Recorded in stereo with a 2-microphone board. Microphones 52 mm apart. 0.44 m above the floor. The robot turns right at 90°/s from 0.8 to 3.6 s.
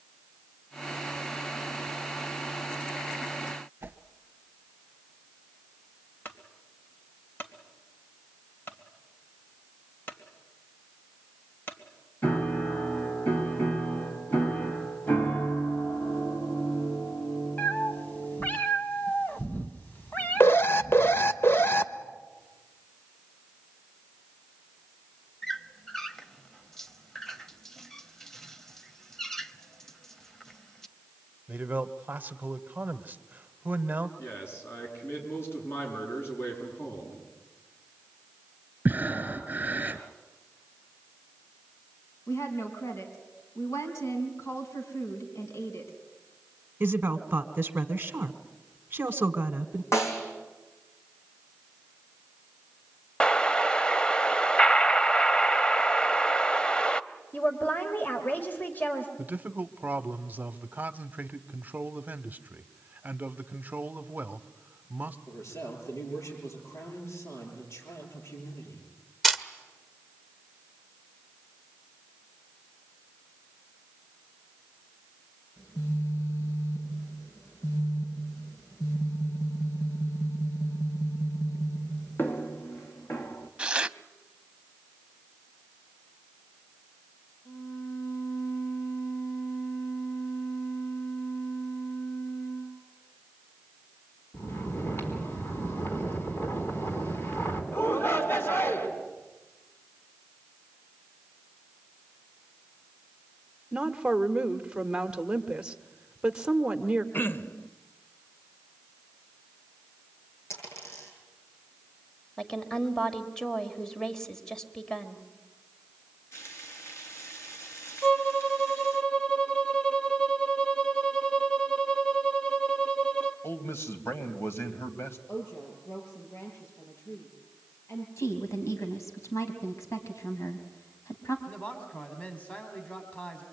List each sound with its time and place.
3.8 s a whoosh: 45° right (ahead or behind), 1.3 m
6.2 s a clunk: 40° left (ahead or behind), 2.5 m
12.2 s a piano: 35° left (ahead or behind), 2.5 m
17.6 s a cat meowing: 35° left (ahead or behind), 1.6 m
20.4 s an alarm: 50° left (ahead or behind), 0.8 m
25.4 s a squeak: 5° left (ahead or behind), 0.9 m
31.5 s a man speaking: 35° right (ahead or behind), 1.2 m
34.2 s a man speaking: 55° left (ahead or behind), 7 m
38.9 s breathing: 35° right (ahead or behind), 2 m
42.3 s a woman speaking: 65° left (ahead or behind), 5 m
46.8 s a woman speaking: 40° right (ahead or behind), 1.4 m
49.9 s a snare drum: 65° left (ahead or behind), 4 m
53.2 s an explosion: 20° left (ahead or behind), 0.6 m
57.3 s a woman speaking: 40° left (ahead or behind), 2 m
59.2 s a man speaking: 30° right (ahead or behind), 0.9 m
65.3 s a man speaking: 70° left (ahead or behind), 10 m
69.2 s a camera shutter: 5° left (ahead or behind), 1.3 m
75.6 s a phone buzzing: 75° left (ahead or behind), 6 m
82.2 s footsteps: 40° left (ahead or behind), 1.2 m; by 83.5 s 55° left (ahead or behind), 2.5 m
83.6 s tearing paper: 25° right (ahead or behind), 0.5 m
87.5 s a violin: 70° left (ahead or behind), 5 m
94.3 s snoring: 50° left (ahead or behind), 4.5 m
97.7 s a shout: 45° left (ahead or behind), 4 m
103.7 s a woman speaking: 15° right (ahead or behind), 1.3 m
107.1 s throat clearing: 45° left (ahead or behind), 0.7 m
110.5 s a dropped coin: 60° left (ahead or behind), 8.5 m
112.4 s a woman speaking: 10° left (ahead or behind), 2 m
116.3 s frying: 65° left (ahead or behind), 5 m
118.0 s a violin: 20° left (ahead or behind), 1.9 m
123.4 s a man speaking: 50° left (ahead or behind), 2.5 m
125.3 s a woman speaking: 80° left, 9 m
128.2 s a woman speaking: 70° left (ahead or behind), 3 m
131.5 s a man speaking: 30° left (ahead or behind), 3 m